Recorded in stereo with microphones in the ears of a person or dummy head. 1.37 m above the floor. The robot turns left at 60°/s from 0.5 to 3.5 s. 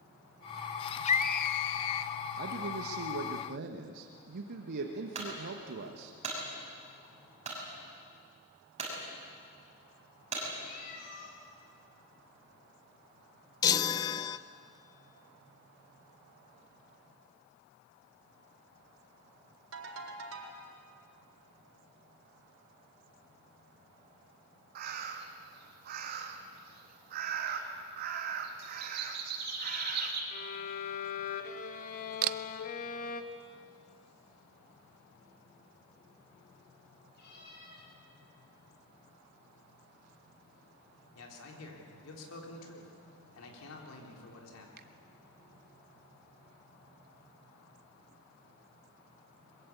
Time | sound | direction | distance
0.9 | a scream | 150° left | 1.2 m
2.4 | a man speaking | 55° right | 1.3 m
5.2 | a clunk | 35° right (ahead or behind) | 6 m
10.6 | a cat meowing | 55° left (ahead or behind) | 4 m
13.6 | a chime | 20° left (ahead or behind) | 0.6 m
19.7 | a ringtone | 85° right | 4 m
24.8 | a bird | 50° right (ahead or behind) | 1.9 m
30.3 | a violin | 55° left (ahead or behind) | 1.4 m
32.2 | a camera shutter | 50° right (ahead or behind) | 0.6 m
37.1 | a cat meowing | 60° left (ahead or behind) | 6 m
41.1 | a man speaking | 85° left | 3.5 m
44.8 | a finger snap | 55° right (ahead or behind) | 1.1 m